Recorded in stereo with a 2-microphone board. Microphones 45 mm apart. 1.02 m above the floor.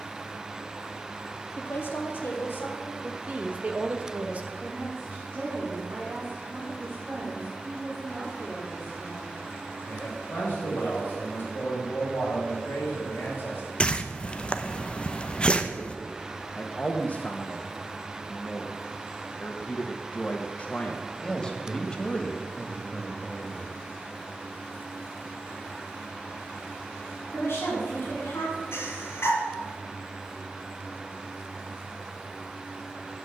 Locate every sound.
1.6 s a woman speaking: 55° left (ahead or behind), 2.0 m; by 2.9 s 50° left (ahead or behind), 3.5 m
3.0 s a woman speaking: 30° right (ahead or behind), 1.4 m
4.6 s a woman speaking: 35° right (ahead or behind), 3 m
9.8 s a man speaking: 45° left (ahead or behind), 6 m
13.8 s a whoosh: 25° left (ahead or behind), 0.7 m
16.6 s a man speaking: 30° left (ahead or behind), 1.0 m
21.2 s a man speaking: 15° left (ahead or behind), 1.8 m
27.3 s a woman speaking: 55° left (ahead or behind), 6.5 m
28.7 s breathing: 65° left (ahead or behind), 4 m